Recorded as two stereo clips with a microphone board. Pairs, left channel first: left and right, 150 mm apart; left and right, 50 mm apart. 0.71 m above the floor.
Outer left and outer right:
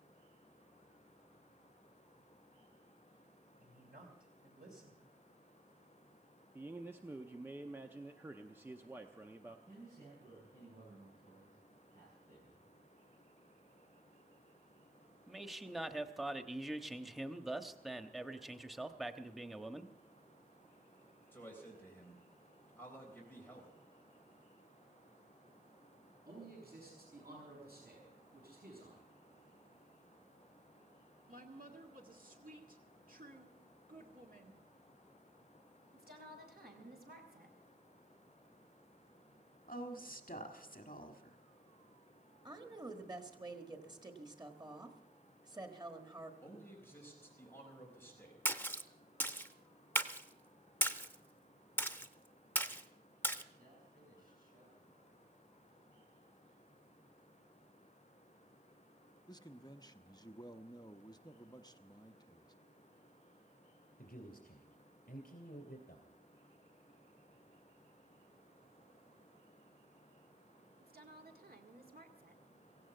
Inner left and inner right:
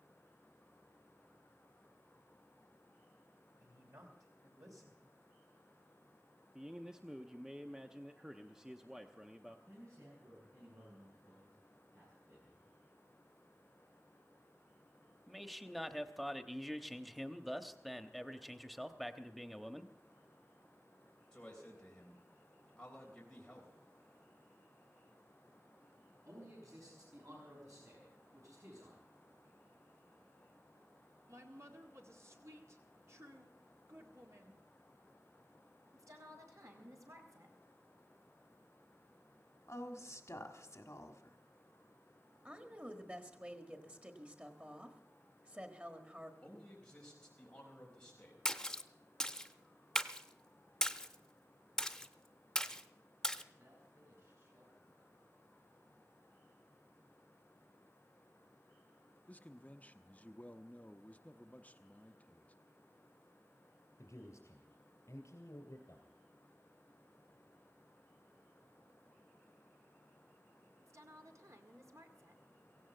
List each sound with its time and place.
3.6 s a man speaking: 75° right (ahead or behind), 3 m
6.5 s a man speaking: 15° right (ahead or behind), 0.7 m
9.7 s a man speaking: 55° right (ahead or behind), 9.5 m
15.3 s a man speaking: centre (ahead or behind), 0.9 m
21.3 s a man speaking: 15° left (ahead or behind), 3.5 m
26.2 s a man speaking: 75° right (ahead or behind), 6 m
31.3 s a woman speaking: 60° right (ahead or behind), 2 m
35.9 s a woman speaking: 80° right, 4 m
39.7 s a woman speaking: 60° left (ahead or behind), 1.7 m
42.5 s a woman speaking: 25° right (ahead or behind), 1.6 m
46.4 s a man speaking: 15° left (ahead or behind), 4.5 m
48.5 s a splash: 10° left (ahead or behind), 0.6 m
53.6 s a man speaking: 65° right (ahead or behind), 7 m
59.3 s a man speaking: 25° left (ahead or behind), 0.7 m
64.0 s a man speaking: 70° left (ahead or behind), 3 m
70.8 s a woman speaking: 70° right (ahead or behind), 1.8 m